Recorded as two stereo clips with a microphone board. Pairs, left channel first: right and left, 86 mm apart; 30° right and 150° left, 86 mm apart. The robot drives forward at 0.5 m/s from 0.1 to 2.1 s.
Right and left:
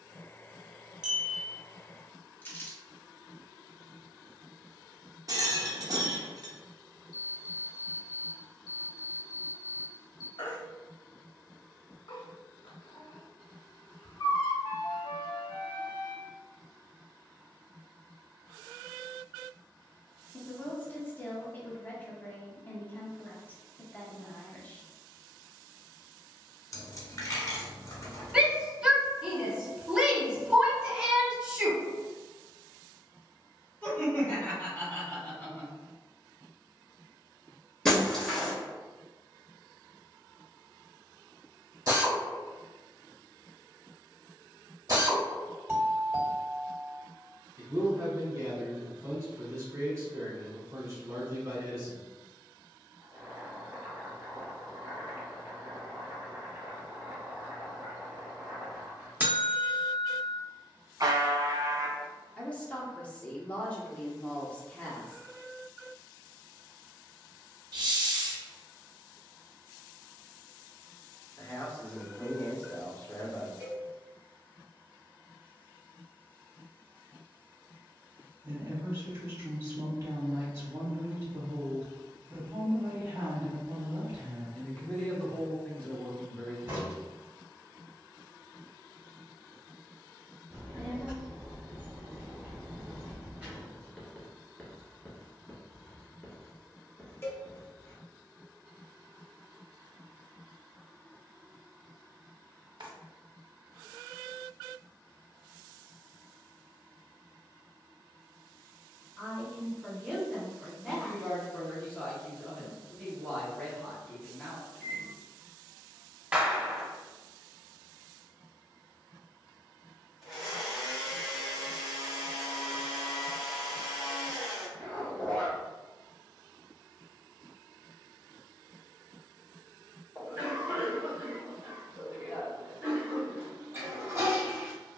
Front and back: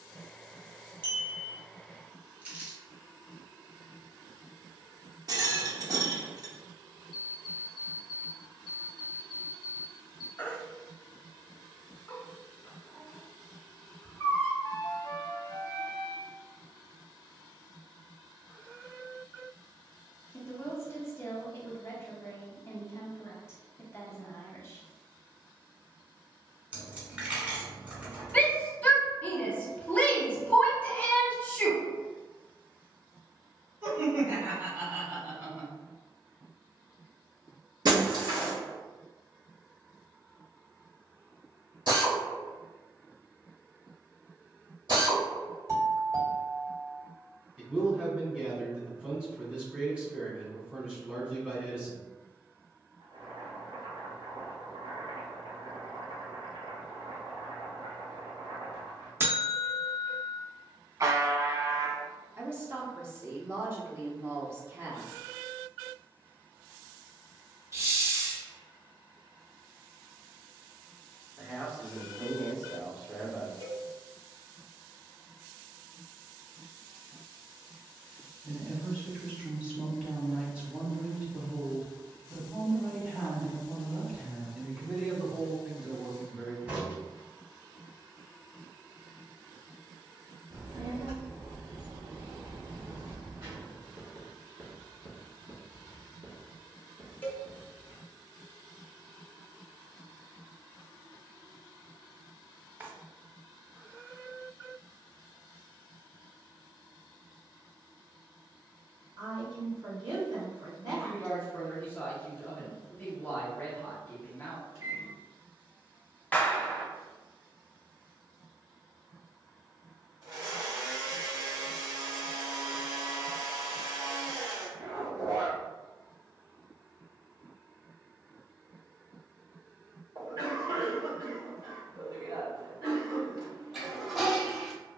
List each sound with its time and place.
1.0 s a clink: 170° left, 1.3 m
2.4 s crumpling: 145° right, 0.7 m
5.3 s a rattle: 120° left, 0.6 m
7.1 s an alarm clock: 55° left, 0.8 m
10.4 s a baby crying: 100° right, 0.6 m
14.6 s a flute: 85° right, 0.5 m
20.3 s a woman speaking: 40° right, 0.7 m
26.7 s a dropped coin: 140° right, 1.1 m
28.3 s a shout: 25° left, 0.7 m
33.8 s laughter: 160° right, 1.9 m
37.9 s breaking glass: 175° right, 1.2 m
41.9 s a drill: 130° left, 1.3 m
45.7 s a doorbell: 150° left, 2.0 m
47.6 s a man speaking: 75° left, 1.5 m
53.0 s boiling: 150° left, 1.8 m
59.2 s a buzzer: 130° left, 0.7 m
61.0 s a buzzer: 115° left, 0.6 m
62.4 s a woman speaking: 160° right, 0.9 m
67.7 s a hiss: 100° left, 0.7 m
71.4 s a man speaking: 140° right, 1.7 m
73.6 s a cowbell: 150° left, 1.9 m
78.4 s a woman speaking: 75° left, 1.1 m
84.5 s a man speaking: 140° right, 0.8 m
86.7 s a crack: 85° left, 1.2 m
90.5 s a child speaking: 160° left, 0.7 m
93.7 s writing: 170° right, 1.3 m
97.2 s a cowbell: 65° right, 0.6 m
102.8 s a drawer: 85° left, 0.5 m
109.2 s a woman speaking: 170° left, 1.3 m
110.8 s a man speaking: 35° right, 0.9 m
114.8 s a microwave: 170° right, 1.3 m
116.3 s a clap: 25° left, 0.5 m
120.2 s a blender: 175° left, 1.5 m
124.8 s a zipper: 165° right, 1.6 m
130.2 s a cough: 145° left, 1.8 m
133.7 s a toilet flushing: 60° left, 0.7 m